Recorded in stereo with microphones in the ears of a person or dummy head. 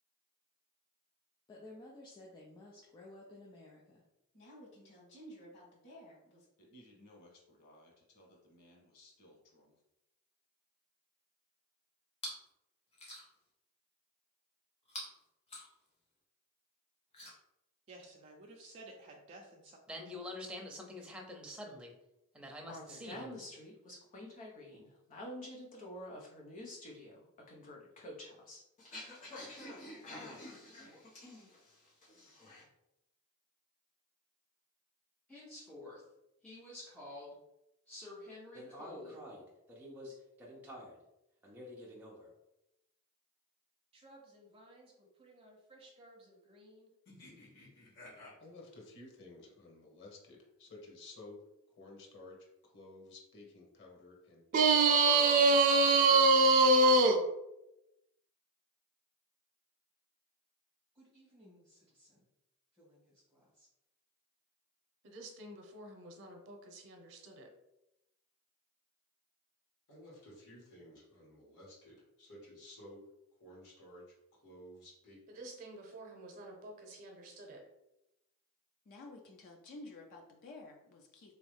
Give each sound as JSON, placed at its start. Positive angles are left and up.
{"t": 1.5, "sound": "a woman speaking", "side_deg": 20, "distance_m": 0.5}
{"t": 4.3, "sound": "a woman speaking", "side_deg": 55, "distance_m": 1.5}
{"t": 6.6, "sound": "a man speaking", "side_deg": 55, "distance_m": 1.5}
{"t": 12.2, "sound": "chewing", "side_deg": 30, "distance_m": 1.1}
{"t": 17.9, "sound": "a woman speaking", "side_deg": -30, "distance_m": 0.6}
{"t": 19.9, "sound": "a man speaking", "side_deg": -5, "distance_m": 0.6}
{"t": 22.7, "sound": "a woman speaking", "side_deg": 40, "distance_m": 1.1}
{"t": 28.8, "sound": "throat clearing", "side_deg": 40, "distance_m": 1.3}
{"t": 35.3, "sound": "a woman speaking", "side_deg": 5, "distance_m": 1.0}
{"t": 38.5, "sound": "a man speaking", "side_deg": -5, "distance_m": 0.8}
{"t": 43.9, "sound": "a woman speaking", "side_deg": -30, "distance_m": 1.1}
{"t": 47.0, "sound": "laughter", "side_deg": 60, "distance_m": 1.9}
{"t": 48.4, "sound": "a man speaking", "side_deg": 65, "distance_m": 1.3}
{"t": 54.5, "sound": "a scream", "side_deg": -45, "distance_m": 0.5}
{"t": 61.0, "sound": "a woman speaking", "side_deg": 0, "distance_m": 1.8}
{"t": 65.0, "sound": "a woman speaking", "side_deg": -65, "distance_m": 0.8}
{"t": 69.9, "sound": "a man speaking", "side_deg": 65, "distance_m": 2.0}
{"t": 75.3, "sound": "a woman speaking", "side_deg": -45, "distance_m": 0.8}
{"t": 78.8, "sound": "a woman speaking", "side_deg": 50, "distance_m": 0.5}